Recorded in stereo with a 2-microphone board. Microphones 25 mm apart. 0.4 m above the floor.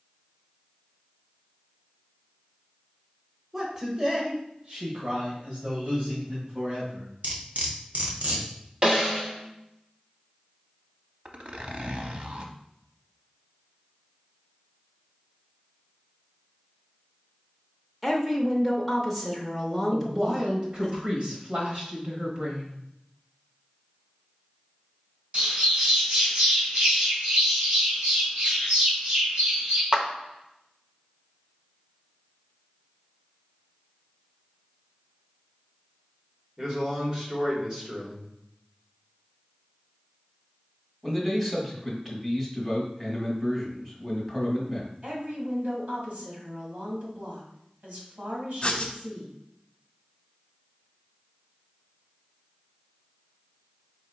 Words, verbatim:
"What, to-day?" she cried, as though losing him for ever. Every window opposite her along the block. A wild caprice flashed into her brain. It is a long story, Miss Sterling. On the day subsequent to these devout animadversions, when the Parliament met, every window opposite her along the block, as far as she could see,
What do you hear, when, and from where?
3.5 s a man speaking: 15° right (ahead or behind), 1.5 m; by 7.1 s 60° right (ahead or behind), 2.5 m
7.2 s cutlery clinking: 65° right (ahead or behind), 1.2 m
8.8 s a snare drum: 35° right (ahead or behind), 1.5 m
11.2 s a zipper: 55° right (ahead or behind), 0.7 m
18.0 s a woman speaking: 10° right (ahead or behind), 0.9 m
19.9 s a woman speaking: 40° right (ahead or behind), 1.5 m
25.3 s a bird: 55° right (ahead or behind), 2.5 m
29.9 s a clap: 30° right (ahead or behind), 0.7 m
36.6 s a man speaking: 30° right (ahead or behind), 1.6 m
41.0 s a man speaking: 5° right (ahead or behind), 1.7 m
45.0 s a woman speaking: 65° right (ahead or behind), 2 m
48.6 s writing: 40° left (ahead or behind), 1.0 m